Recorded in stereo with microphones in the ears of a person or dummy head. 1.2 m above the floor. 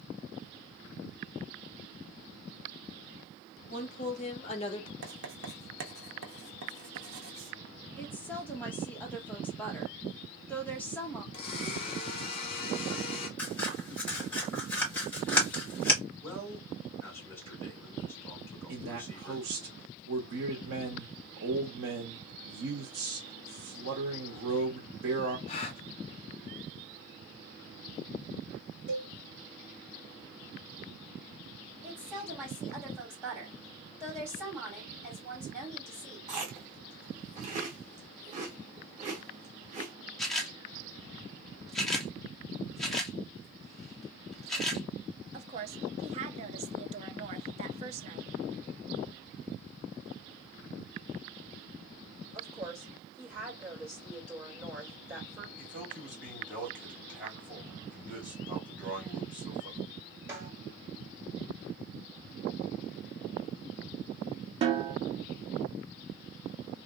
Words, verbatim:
One pulled him, another... It's seldom I see other folks butter, though there's some of... Well, as Mister Damon has talked to in that host were bearded men, old men, youths, fluttering robed, bare armed... It's seldom I see other folks butter, though there's some on it, as one's no need to see. Of course, he had noticed Theodora North that first night. Of course, he had noticed Theodora North that first... He felt he was being delicate and tactful in this about the drawing room sofa.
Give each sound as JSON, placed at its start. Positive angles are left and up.
{"t": 3.7, "sound": "a woman speaking", "side_deg": 45, "distance_m": 1.8}
{"t": 5.0, "sound": "writing", "side_deg": -85, "distance_m": 1.1}
{"t": 8.0, "sound": "a woman speaking", "side_deg": 15, "distance_m": 1.1}
{"t": 11.3, "sound": "a blender", "side_deg": 35, "distance_m": 1.2}
{"t": 13.4, "sound": "scissors", "side_deg": 15, "distance_m": 1.7}
{"t": 16.2, "sound": "a man speaking", "side_deg": 20, "distance_m": 2.0}
{"t": 18.7, "sound": "a man speaking", "side_deg": -75, "distance_m": 1.2}
{"t": 25.5, "sound": "a gasp", "side_deg": 35, "distance_m": 0.7}
{"t": 28.9, "sound": "a cowbell", "side_deg": -75, "distance_m": 1.9}
{"t": 31.8, "sound": "a woman speaking", "side_deg": -5, "distance_m": 2.5}
{"t": 36.3, "sound": "chewing", "side_deg": -45, "distance_m": 0.9}
{"t": 40.2, "sound": "a camera shutter", "side_deg": 5, "distance_m": 0.9}
{"t": 45.3, "sound": "a woman speaking", "side_deg": -35, "distance_m": 0.7}
{"t": 52.3, "sound": "a woman speaking", "side_deg": 0, "distance_m": 2.5}
{"t": 55.6, "sound": "a man speaking", "side_deg": -5, "distance_m": 2.5}
{"t": 60.3, "sound": "a snare drum", "side_deg": -10, "distance_m": 2.5}
{"t": 64.6, "sound": "a snare drum", "side_deg": -40, "distance_m": 0.7}